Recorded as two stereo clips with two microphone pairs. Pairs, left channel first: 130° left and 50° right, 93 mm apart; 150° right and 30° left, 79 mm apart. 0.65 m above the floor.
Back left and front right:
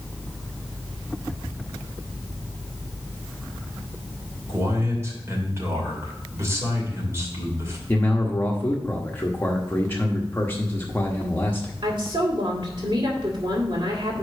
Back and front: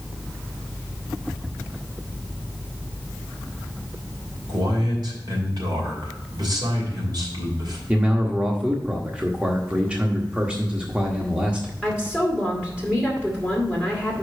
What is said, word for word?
Quiet and dark. Beside him stood the... The amount of raw food products required for each hundred persons is quite inelastic. I've so longed to meet up with one when I had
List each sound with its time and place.
4.5 s a man speaking: 5° left, 2.5 m
7.9 s a man speaking: 85° left, 1.0 m
11.8 s a woman speaking: 45° right, 2 m